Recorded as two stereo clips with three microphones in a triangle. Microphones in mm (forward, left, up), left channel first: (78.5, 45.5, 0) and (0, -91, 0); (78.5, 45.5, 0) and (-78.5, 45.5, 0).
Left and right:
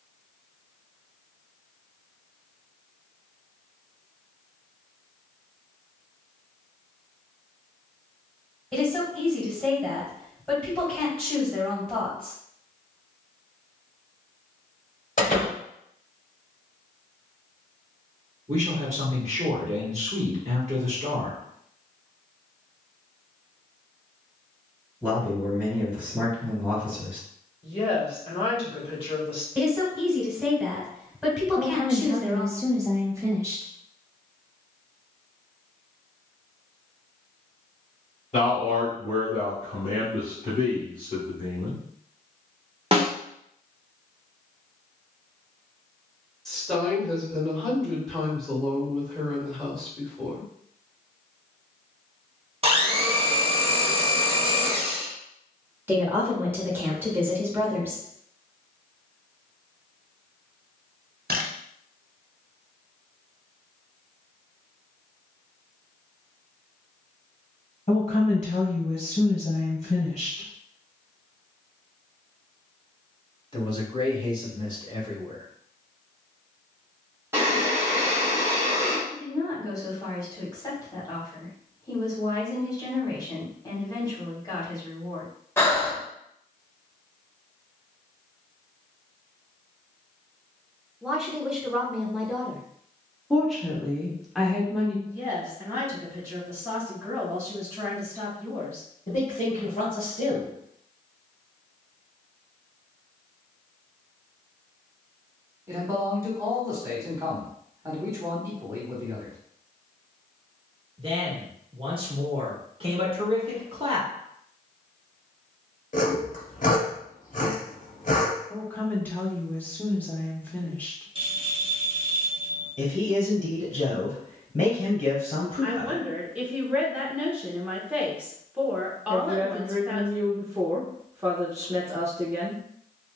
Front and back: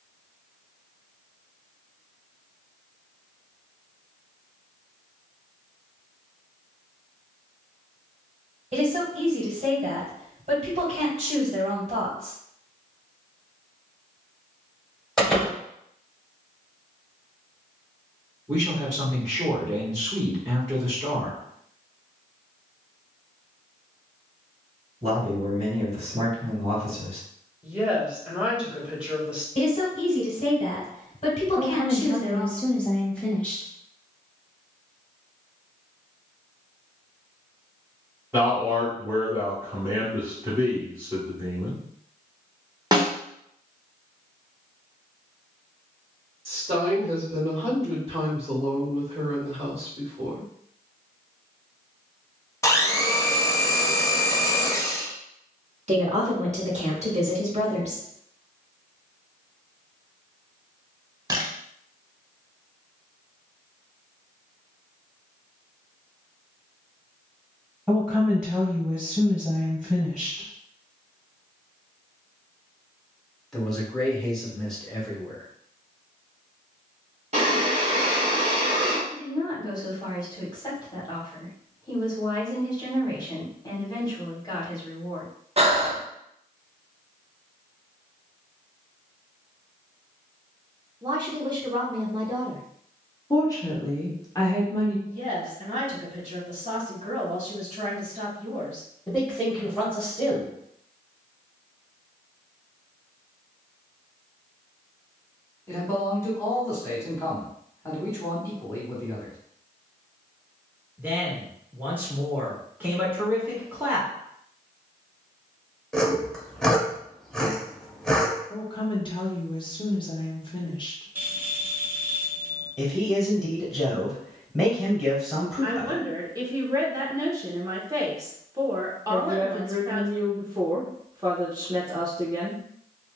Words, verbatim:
It is so easy to say that, but people can't choose their own thoughts. We shall have something short and sweet after the star. Lobby were many of the smart young officers. Yes, and I took a picture of the. S- It is so easy to say that, but people I'll can't come and choose tuck their in own. As soon as I am finished. Thou art where thou commandest to be, said the demon. Stein has been a hundred times alone with her in the house before. David often went to the camp to visit his brothers. I will come and tell you as soon as I am finished. There was a great haze of mist everywhere. He did not go so far as to accept that offer. He was wise in his generation and eventually got his reward. Why should he wish to rob me of my daughter? Fortunately, I had money. Yes, and I took a picture of the saucy girl while she was trying to stop yours. The big thing confronts us still. It had belonged to all the states in common, and to each one equally with the others. Then, once more, came a terrific clap. I will come and tell you as soon as I am finished. If he is indeed Jove, make him give some proof I of it. I wondered if he read that notion in my face, for all Have at once... Have you ever driven found... a mule before? Father de Smet asked again.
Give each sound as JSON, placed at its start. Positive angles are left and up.
{"t": 8.7, "sound": "a woman speaking", "azimuth_deg": 145, "distance_m": 2.0}
{"t": 15.2, "sound": "a door slam", "azimuth_deg": 85, "distance_m": 1.6}
{"t": 18.5, "sound": "a man speaking", "azimuth_deg": -130, "distance_m": 1.4}
{"t": 25.0, "sound": "a man speaking", "azimuth_deg": 160, "distance_m": 1.9}
{"t": 27.6, "sound": "a woman speaking", "azimuth_deg": 100, "distance_m": 1.6}
{"t": 29.6, "sound": "a woman speaking", "azimuth_deg": -35, "distance_m": 1.5}
{"t": 31.6, "sound": "a woman speaking", "azimuth_deg": -75, "distance_m": 0.9}
{"t": 38.3, "sound": "a man speaking", "azimuth_deg": 105, "distance_m": 1.6}
{"t": 42.9, "sound": "a snare drum", "azimuth_deg": -135, "distance_m": 1.1}
{"t": 46.5, "sound": "a woman speaking", "azimuth_deg": 145, "distance_m": 1.8}
{"t": 52.6, "sound": "a blender", "azimuth_deg": -70, "distance_m": 0.7}
{"t": 55.9, "sound": "a woman speaking", "azimuth_deg": 170, "distance_m": 1.1}
{"t": 61.3, "sound": "a camera shutter", "azimuth_deg": -120, "distance_m": 0.6}
{"t": 67.9, "sound": "a woman speaking", "azimuth_deg": 90, "distance_m": 1.9}
{"t": 73.5, "sound": "a man speaking", "azimuth_deg": 85, "distance_m": 1.4}
{"t": 77.3, "sound": "breathing", "azimuth_deg": 175, "distance_m": 1.4}
{"t": 79.1, "sound": "a woman speaking", "azimuth_deg": 25, "distance_m": 1.3}
{"t": 85.6, "sound": "breathing", "azimuth_deg": 130, "distance_m": 0.6}
{"t": 91.0, "sound": "a woman speaking", "azimuth_deg": 160, "distance_m": 0.8}
{"t": 93.3, "sound": "a woman speaking", "azimuth_deg": -30, "distance_m": 1.0}
{"t": 95.0, "sound": "a woman speaking", "azimuth_deg": 165, "distance_m": 1.8}
{"t": 99.1, "sound": "a man speaking", "azimuth_deg": 80, "distance_m": 1.4}
{"t": 105.7, "sound": "a man speaking", "azimuth_deg": -60, "distance_m": 1.6}
{"t": 111.0, "sound": "a man speaking", "azimuth_deg": -110, "distance_m": 1.2}
{"t": 115.9, "sound": "sawing", "azimuth_deg": 85, "distance_m": 0.8}
{"t": 118.5, "sound": "a woman speaking", "azimuth_deg": -10, "distance_m": 0.8}
{"t": 121.2, "sound": "a bell", "azimuth_deg": -115, "distance_m": 0.7}
{"t": 122.8, "sound": "a man speaking", "azimuth_deg": 90, "distance_m": 1.8}
{"t": 125.6, "sound": "a woman speaking", "azimuth_deg": 175, "distance_m": 0.8}
{"t": 129.1, "sound": "a woman speaking", "azimuth_deg": -165, "distance_m": 0.7}